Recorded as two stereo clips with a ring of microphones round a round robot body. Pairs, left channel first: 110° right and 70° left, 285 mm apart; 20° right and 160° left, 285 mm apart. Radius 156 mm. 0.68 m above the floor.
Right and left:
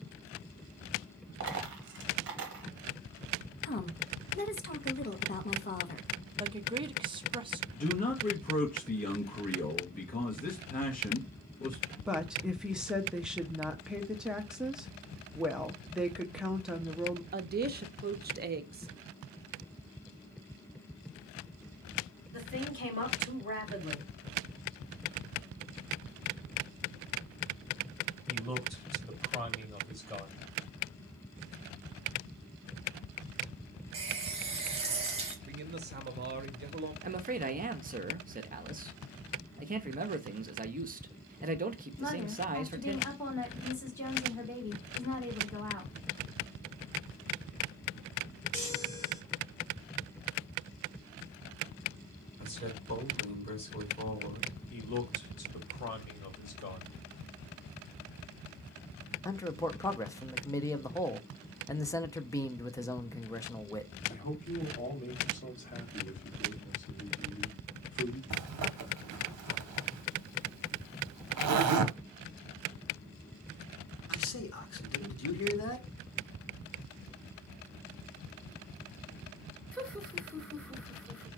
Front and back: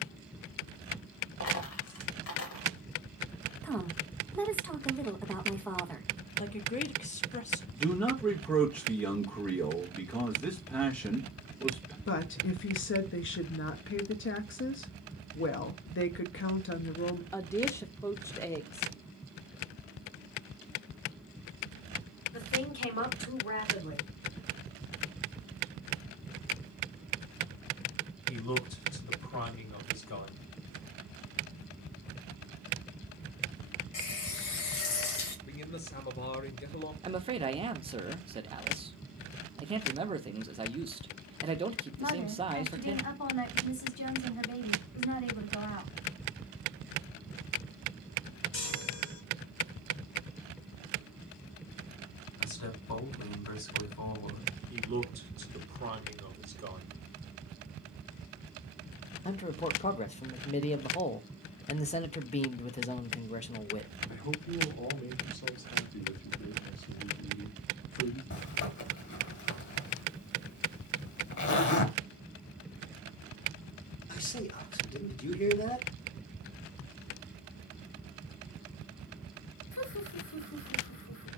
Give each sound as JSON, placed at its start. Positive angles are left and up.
{"t": 1.4, "sound": "a dropped coin", "azimuth_deg": 20, "distance_m": 1.0}
{"t": 3.6, "sound": "a woman speaking", "azimuth_deg": -100, "distance_m": 1.0}
{"t": 6.4, "sound": "a woman speaking", "azimuth_deg": 10, "distance_m": 0.6}
{"t": 7.8, "sound": "a man speaking", "azimuth_deg": -100, "distance_m": 1.0}
{"t": 12.1, "sound": "a woman speaking", "azimuth_deg": -20, "distance_m": 0.7}
{"t": 17.3, "sound": "a woman speaking", "azimuth_deg": 50, "distance_m": 0.7}
{"t": 22.3, "sound": "a woman speaking", "azimuth_deg": -50, "distance_m": 2.5}
{"t": 28.3, "sound": "a man speaking", "azimuth_deg": -25, "distance_m": 3.0}
{"t": 33.9, "sound": "a running tap", "azimuth_deg": 0, "distance_m": 1.4}
{"t": 35.5, "sound": "a man speaking", "azimuth_deg": 25, "distance_m": 0.9}
{"t": 37.0, "sound": "a man speaking", "azimuth_deg": 100, "distance_m": 0.8}
{"t": 42.0, "sound": "a woman speaking", "azimuth_deg": -30, "distance_m": 2.5}
{"t": 48.5, "sound": "a chime", "azimuth_deg": -45, "distance_m": 3.0}
{"t": 52.4, "sound": "a man speaking", "azimuth_deg": -45, "distance_m": 3.0}
{"t": 54.7, "sound": "a man speaking", "azimuth_deg": -155, "distance_m": 1.5}
{"t": 59.2, "sound": "a man speaking", "azimuth_deg": -50, "distance_m": 0.6}
{"t": 64.1, "sound": "a man speaking", "azimuth_deg": -50, "distance_m": 1.5}
{"t": 68.3, "sound": "a zipper", "azimuth_deg": 30, "distance_m": 0.9}
{"t": 74.1, "sound": "a man speaking", "azimuth_deg": -80, "distance_m": 1.3}
{"t": 79.7, "sound": "laughter", "azimuth_deg": -25, "distance_m": 1.9}